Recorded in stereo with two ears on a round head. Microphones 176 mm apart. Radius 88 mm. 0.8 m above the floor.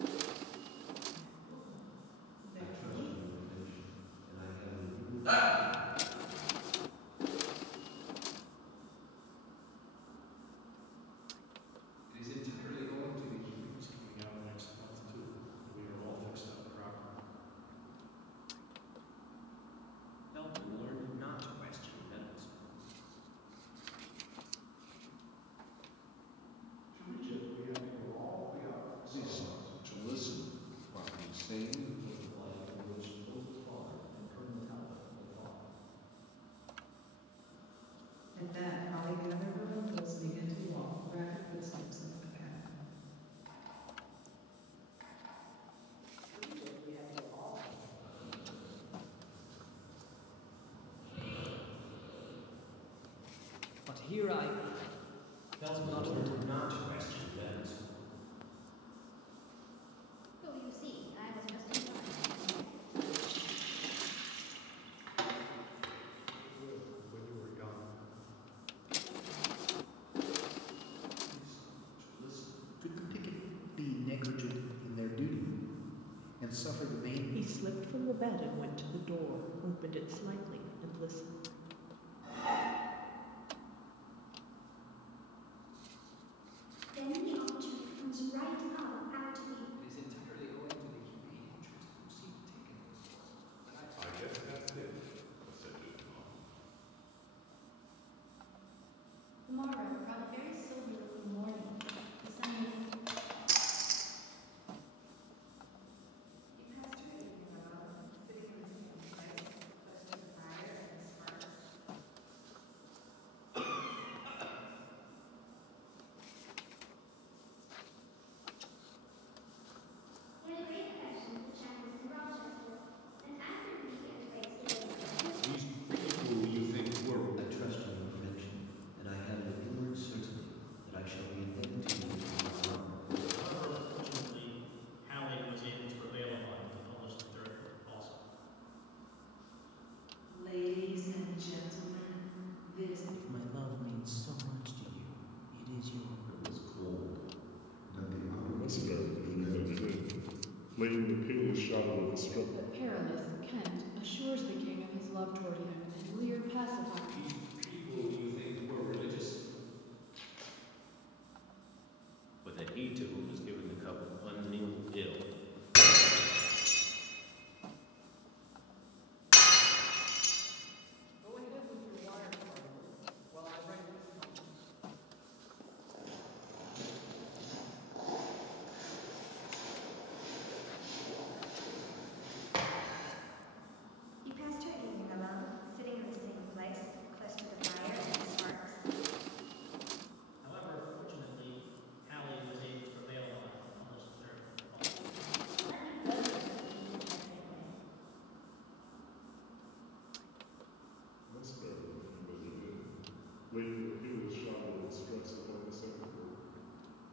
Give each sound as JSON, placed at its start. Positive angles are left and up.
{"t": 1.1, "sound": "a woman speaking", "side_deg": -70, "distance_m": 2.5}
{"t": 2.6, "sound": "a man speaking", "side_deg": -60, "distance_m": 1.2}
{"t": 5.2, "sound": "a shout", "side_deg": -70, "distance_m": 2.5}
{"t": 12.1, "sound": "a man speaking", "side_deg": -55, "distance_m": 2.0}
{"t": 13.8, "sound": "a man speaking", "side_deg": -55, "distance_m": 1.7}
{"t": 20.3, "sound": "a man speaking", "side_deg": 65, "distance_m": 1.1}
{"t": 26.9, "sound": "a man speaking", "side_deg": -85, "distance_m": 2.5}
{"t": 29.1, "sound": "a man speaking", "side_deg": 25, "distance_m": 0.9}
{"t": 32.0, "sound": "a man speaking", "side_deg": -70, "distance_m": 3.0}
{"t": 38.4, "sound": "a woman speaking", "side_deg": -65, "distance_m": 2.5}
{"t": 43.5, "sound": "an alarm clock", "side_deg": -65, "distance_m": 2.0}
{"t": 46.3, "sound": "a man speaking", "side_deg": -30, "distance_m": 2.5}
{"t": 47.6, "sound": "breathing", "side_deg": 10, "distance_m": 1.2}
{"t": 53.9, "sound": "a man speaking", "side_deg": 25, "distance_m": 0.7}
{"t": 55.6, "sound": "a man speaking", "side_deg": -25, "distance_m": 2.0}
{"t": 60.4, "sound": "a woman speaking", "side_deg": 30, "distance_m": 1.0}
{"t": 63.1, "sound": "a running tap", "side_deg": -65, "distance_m": 0.6}
{"t": 66.4, "sound": "a man speaking", "side_deg": 5, "distance_m": 1.4}
{"t": 71.3, "sound": "a man speaking", "side_deg": -65, "distance_m": 2.0}
{"t": 72.8, "sound": "a man speaking", "side_deg": 25, "distance_m": 0.9}
{"t": 77.3, "sound": "a woman speaking", "side_deg": -40, "distance_m": 0.6}
{"t": 82.2, "sound": "dishes clattering", "side_deg": -25, "distance_m": 3.0}
{"t": 87.0, "sound": "a woman speaking", "side_deg": -50, "distance_m": 3.0}
{"t": 89.8, "sound": "a man speaking", "side_deg": 40, "distance_m": 1.6}
{"t": 94.0, "sound": "a man speaking", "side_deg": -30, "distance_m": 2.5}
{"t": 99.5, "sound": "a woman speaking", "side_deg": -45, "distance_m": 1.1}
{"t": 101.8, "sound": "crushing", "side_deg": -5, "distance_m": 0.5}
{"t": 103.5, "sound": "a splash", "side_deg": -45, "distance_m": 0.5}
{"t": 106.6, "sound": "a woman speaking", "side_deg": -75, "distance_m": 1.9}
{"t": 113.5, "sound": "a cough", "side_deg": -20, "distance_m": 1.7}
{"t": 120.4, "sound": "a woman speaking", "side_deg": -25, "distance_m": 2.5}
{"t": 125.4, "sound": "a man speaking", "side_deg": -65, "distance_m": 1.1}
{"t": 127.4, "sound": "a man speaking", "side_deg": 40, "distance_m": 1.4}
{"t": 133.3, "sound": "a man speaking", "side_deg": 75, "distance_m": 2.0}
{"t": 140.3, "sound": "a woman speaking", "side_deg": 35, "distance_m": 1.7}
{"t": 143.1, "sound": "a man speaking", "side_deg": -25, "distance_m": 0.7}
{"t": 146.3, "sound": "a man speaking", "side_deg": 60, "distance_m": 1.7}
{"t": 148.5, "sound": "a man speaking", "side_deg": 45, "distance_m": 0.8}
{"t": 152.5, "sound": "a woman speaking", "side_deg": -30, "distance_m": 1.1}
{"t": 157.1, "sound": "a man speaking", "side_deg": -40, "distance_m": 2.5}
{"t": 160.1, "sound": "tape being pulled", "side_deg": 5, "distance_m": 0.7}
{"t": 162.4, "sound": "a man speaking", "side_deg": 0, "distance_m": 1.0}
{"t": 165.8, "sound": "breaking glass", "side_deg": 80, "distance_m": 1.9}
{"t": 171.2, "sound": "a man speaking", "side_deg": 5, "distance_m": 1.6}
{"t": 175.6, "sound": "footsteps", "side_deg": -10, "distance_m": 0.9}
{"t": 182.5, "sound": "a crack", "side_deg": -25, "distance_m": 0.8}
{"t": 184.2, "sound": "a woman speaking", "side_deg": -65, "distance_m": 1.4}
{"t": 190.4, "sound": "a man speaking", "side_deg": 60, "distance_m": 1.6}
{"t": 195.7, "sound": "a woman speaking", "side_deg": -25, "distance_m": 2.0}
{"t": 201.3, "sound": "a man speaking", "side_deg": 55, "distance_m": 1.2}